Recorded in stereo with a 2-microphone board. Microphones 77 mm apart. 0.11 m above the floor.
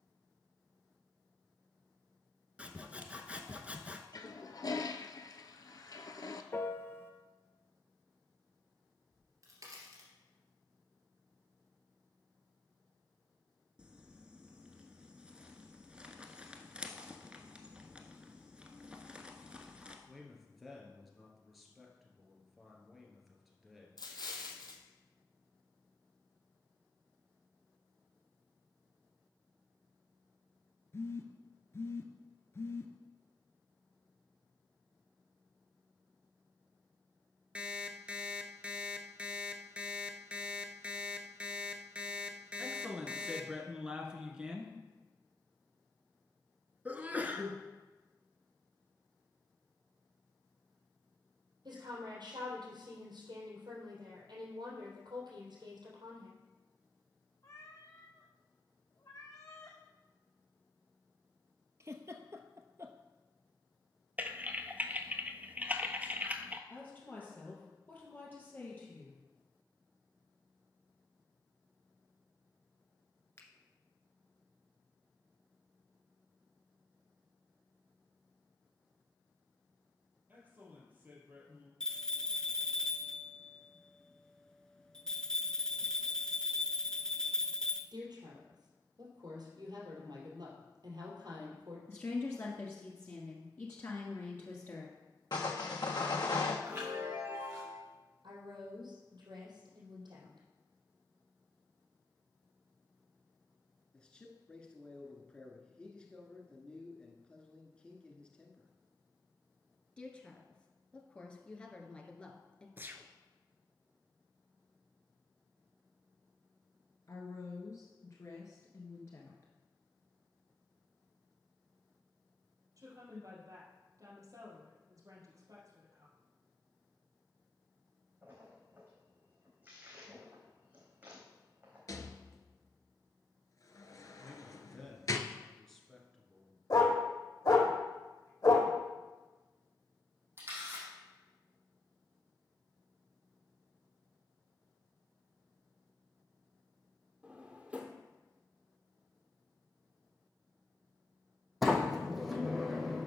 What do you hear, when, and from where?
2.6 s sawing: 15° right (ahead or behind), 0.8 m
4.1 s a toilet flushing: 55° left (ahead or behind), 0.6 m
6.5 s a piano: 30° left (ahead or behind), 0.6 m
9.1 s a crack: 45° right (ahead or behind), 2.5 m
13.8 s crumpling: 15° right (ahead or behind), 1.0 m
20.1 s a man speaking: centre (ahead or behind), 2 m
24.0 s an explosion: 60° left (ahead or behind), 1.2 m
30.9 s a phone buzzing: 35° left (ahead or behind), 0.9 m
37.5 s an alarm clock: 15° right (ahead or behind), 0.8 m
42.6 s a man speaking: 10° right (ahead or behind), 1.6 m
46.9 s a sneeze: 20° right (ahead or behind), 1.1 m
51.6 s a woman speaking: 70° right (ahead or behind), 3.5 m
57.4 s a cat meowing: 40° left (ahead or behind), 1.4 m
61.8 s a giggle: 40° right (ahead or behind), 0.7 m
64.2 s typing on a keyboard: 20° right (ahead or behind), 0.7 m
66.7 s a woman speaking: 20° left (ahead or behind), 3 m
73.4 s a finger snap: 35° left (ahead or behind), 1.2 m
80.3 s a man speaking: 25° right (ahead or behind), 3.5 m
81.8 s a bell: 10° left (ahead or behind), 0.7 m
87.9 s a woman speaking: 65° right (ahead or behind), 2.5 m
91.9 s a woman speaking: 35° left (ahead or behind), 1.5 m
95.3 s sawing: 60° left (ahead or behind), 1.4 m
96.7 s a chime: 30° right (ahead or behind), 3.5 m
98.2 s a woman speaking: 70° right (ahead or behind), 4 m
103.9 s a man speaking: 10° left (ahead or behind), 1.4 m
110.0 s a woman speaking: 15° left (ahead or behind), 1.4 m
112.8 s a gunshot: 30° right (ahead or behind), 0.7 m
117.1 s a woman speaking: 40° left (ahead or behind), 1.4 m
122.8 s a woman speaking: 45° right (ahead or behind), 3 m
128.2 s a splash: 20° right (ahead or behind), 4 m
131.9 s a rattle: 50° left (ahead or behind), 0.7 m
134.2 s a man speaking: 5° left (ahead or behind), 1.6 m
136.7 s a dog barking: 50° left (ahead or behind), 1.9 m
140.4 s a camera shutter: 30° right (ahead or behind), 4 m
147.2 s a drawer: 15° right (ahead or behind), 1.0 m
151.6 s a sliding door: centre (ahead or behind), 1.7 m